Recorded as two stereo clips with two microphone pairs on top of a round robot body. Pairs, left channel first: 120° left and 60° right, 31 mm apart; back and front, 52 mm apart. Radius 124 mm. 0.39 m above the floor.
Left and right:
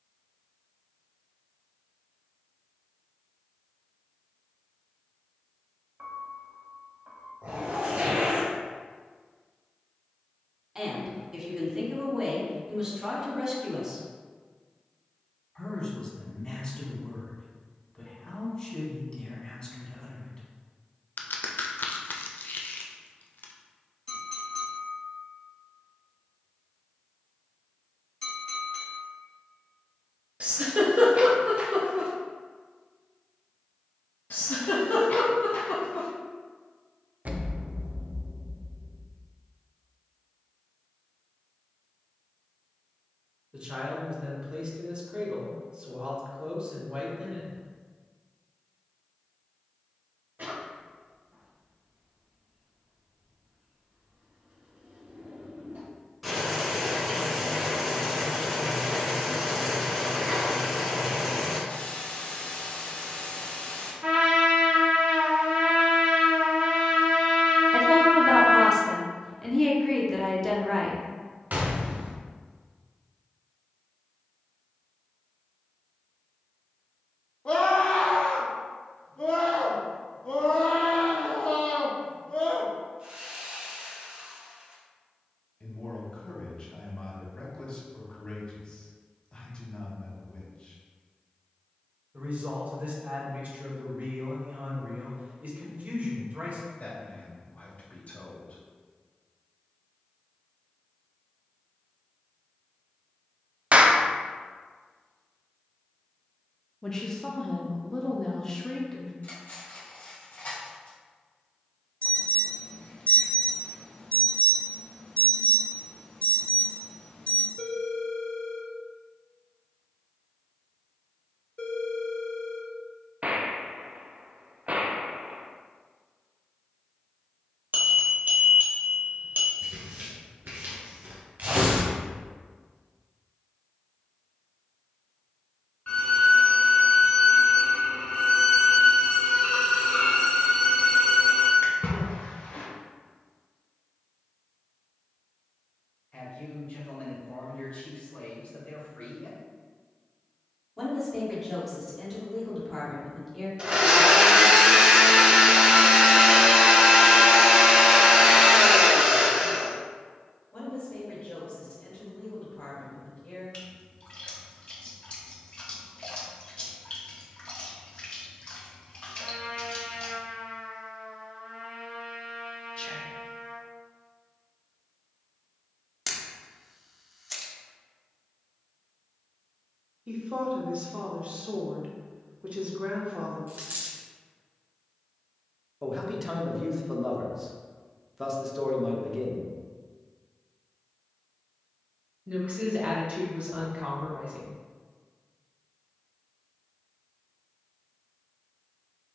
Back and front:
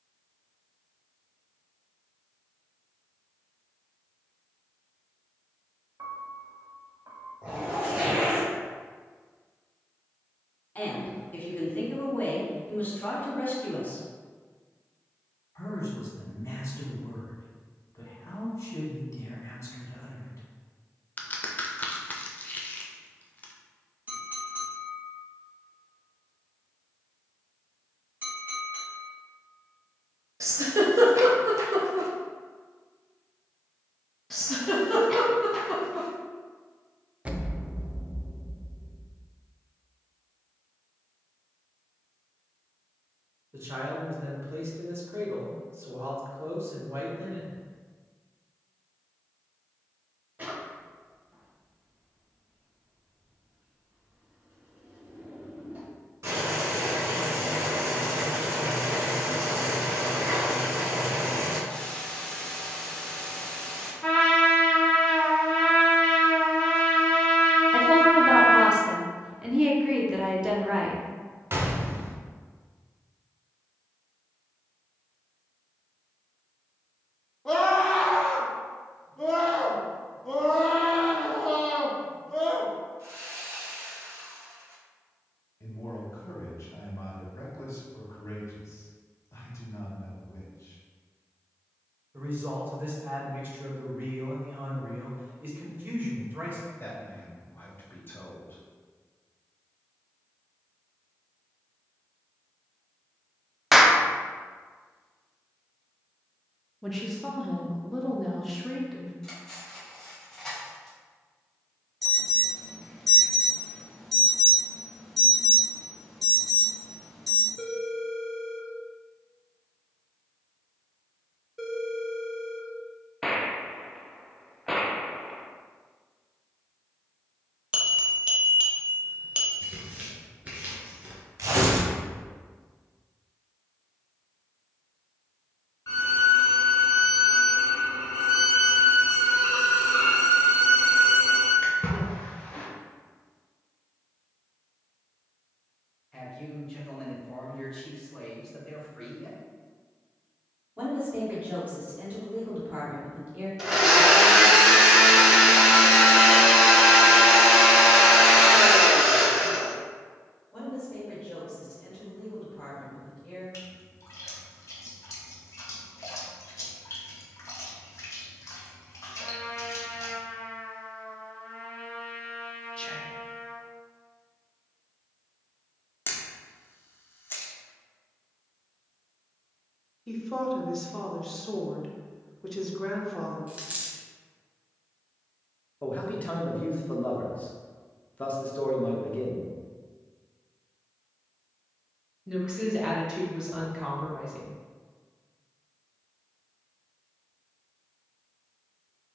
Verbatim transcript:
And if you can think of a way, you must try to rescue us. Hers was the master word, but how should you dare ask her to utter it? The child was then placed in his cradle, swathed close in white linen. I told him about pasta, and he agreed that I had done right. In moral courage, I am either reckless or courageous. I do not know which. The result of this admixture of the real and the unreal is confusion thrice. That man will have to be told. When she saw him, little Nell shrieked and Have you gentlemen informed your chief slaves that they are free yet? One of his favorite jokes is to enter the legal department with an air. One of his favorite jokes is to enter the legal department with an air. Check. he thought of his father's sword, which his grandfather. Oh, happy time of youth for lovers. Thus the story might begin. Nooks's attitude was uncompromising.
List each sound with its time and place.
6.0 s a piano: 20° right, 0.6 m
7.4 s a zipper: 55° right, 1.8 m
10.8 s a woman speaking: 130° right, 1.7 m
15.6 s a man speaking: 175° left, 1.7 m
21.2 s a crack: 120° left, 0.5 m
24.1 s a clink: 55° left, 1.7 m
30.4 s a giggle: 10° right, 0.7 m
34.3 s a giggle: 95° left, 0.6 m
37.2 s an explosion: 45° right, 0.7 m
43.5 s a man speaking: 5° right, 1.5 m
50.4 s a drawer: 50° right, 1.5 m
56.2 s boiling: 30° left, 2.0 m
61.7 s a hiss: 105° left, 1.2 m
64.0 s a trumpet: 105° right, 1.0 m
67.7 s a woman speaking: 50° left, 0.9 m
71.5 s a gunshot: 30° right, 0.8 m
77.5 s a scream: 95° left, 1.6 m
83.0 s sawing: 10° right, 1.6 m
85.6 s a man speaking: 170° left, 1.7 m
92.1 s a man speaking: 40° right, 1.8 m
96.8 s a man speaking: 135° left, 2.0 m
103.7 s a clap: 70° right, 0.6 m
106.8 s a woman speaking: 75° left, 0.8 m
109.2 s cutlery clinking: 100° left, 1.6 m
112.0 s an alarm: 90° left, 1.2 m
117.6 s a phone ringing: 85° left, 1.1 m
123.2 s a gunshot: 85° right, 0.7 m
127.7 s a bell: 65° right, 0.9 m
129.6 s tearing paper: 60° right, 1.1 m
131.4 s tearing paper: 20° right, 0.7 m
135.9 s a violin: 170° left, 0.9 m
141.6 s a splash: 115° left, 1.1 m
146.1 s a man speaking: 100° left, 1.9 m
150.8 s a woman speaking: 30° left, 1.7 m
153.6 s a blender: 55° right, 1.5 m
160.5 s a woman speaking: 105° left, 2.0 m
163.5 s a splash: 170° left, 1.2 m
169.2 s a trumpet: 115° right, 1.1 m
172.8 s whispering: 115° left, 0.9 m
176.1 s a camera shutter: 150° right, 0.9 m
180.1 s a woman speaking: 90° right, 1.1 m
183.5 s a dropped coin: 65° right, 0.9 m
185.8 s a man speaking: 135° right, 1.1 m
192.3 s a woman speaking: 60° right, 1.0 m